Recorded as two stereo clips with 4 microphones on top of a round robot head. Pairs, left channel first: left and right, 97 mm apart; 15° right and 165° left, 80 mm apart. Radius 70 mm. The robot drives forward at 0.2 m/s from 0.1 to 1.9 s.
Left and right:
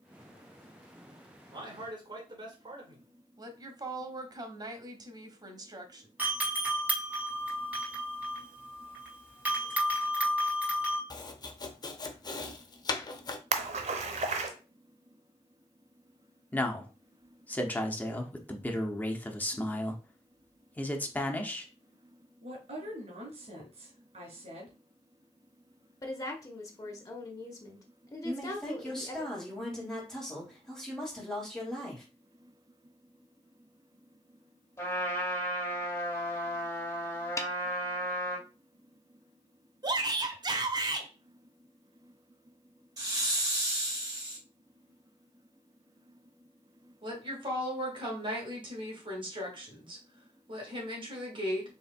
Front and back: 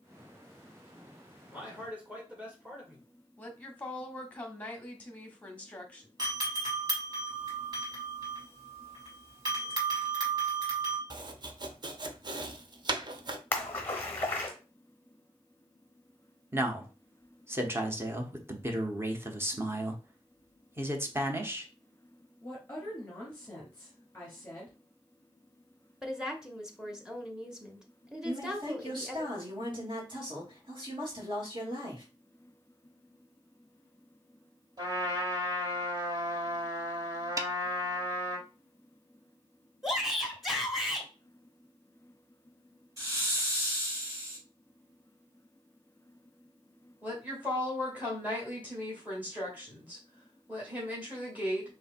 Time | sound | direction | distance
1.5 | a man speaking | 120° right | 2.5 m
3.4 | a woman speaking | 75° right | 1.0 m
6.2 | a doorbell | 160° right | 3 m
11.1 | chopping | 135° left | 0.7 m
13.5 | a splash | 85° right | 0.8 m
16.5 | a man speaking | 145° left | 1.0 m
22.4 | a woman speaking | 85° right | 2.5 m
26.0 | a woman speaking | 90° left | 0.9 m
28.2 | a man speaking | 170° left | 2.5 m
34.8 | a trumpet | 150° left | 3 m
37.4 | a snare drum | 140° left | 0.8 m
39.8 | a shout | 105° right | 1.2 m
43.0 | a hiss | 140° right | 3.5 m
47.0 | a woman speaking | 120° right | 2.5 m